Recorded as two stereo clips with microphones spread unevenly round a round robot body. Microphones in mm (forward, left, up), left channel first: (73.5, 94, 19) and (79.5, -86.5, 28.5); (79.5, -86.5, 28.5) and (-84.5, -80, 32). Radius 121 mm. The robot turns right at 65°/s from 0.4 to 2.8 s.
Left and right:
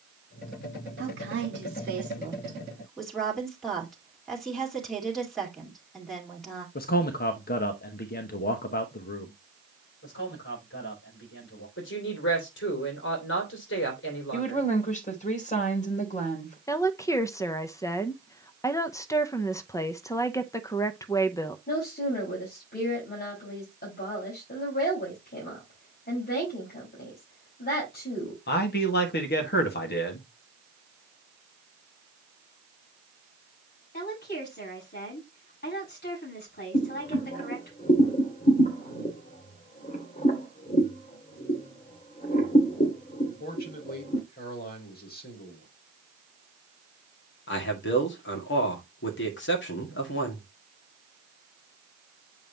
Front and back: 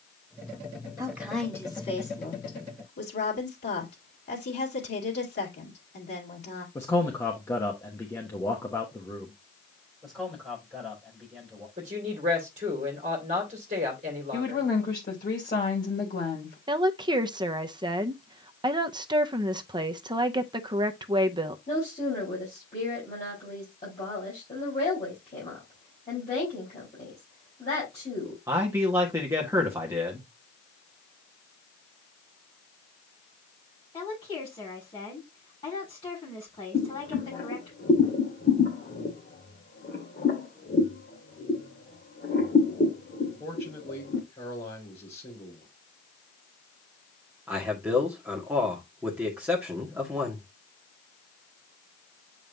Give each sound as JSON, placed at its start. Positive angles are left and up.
{"t": 1.0, "sound": "a woman speaking", "azimuth_deg": -115, "distance_m": 2.5}
{"t": 6.8, "sound": "a man speaking", "azimuth_deg": 70, "distance_m": 1.0}
{"t": 10.0, "sound": "a man speaking", "azimuth_deg": 85, "distance_m": 5.0}
{"t": 11.8, "sound": "a woman speaking", "azimuth_deg": 120, "distance_m": 2.5}
{"t": 14.3, "sound": "a woman speaking", "azimuth_deg": 45, "distance_m": 3.5}
{"t": 16.7, "sound": "a woman speaking", "azimuth_deg": 145, "distance_m": 0.6}
{"t": 21.7, "sound": "a woman speaking", "azimuth_deg": 60, "distance_m": 5.0}
{"t": 28.5, "sound": "a man speaking", "azimuth_deg": 100, "distance_m": 1.6}
{"t": 33.9, "sound": "a woman speaking", "azimuth_deg": 65, "distance_m": 6.0}
{"t": 36.7, "sound": "boiling", "azimuth_deg": 45, "distance_m": 2.0}
{"t": 43.4, "sound": "a man speaking", "azimuth_deg": 65, "distance_m": 4.5}
{"t": 47.5, "sound": "a man speaking", "azimuth_deg": 95, "distance_m": 1.8}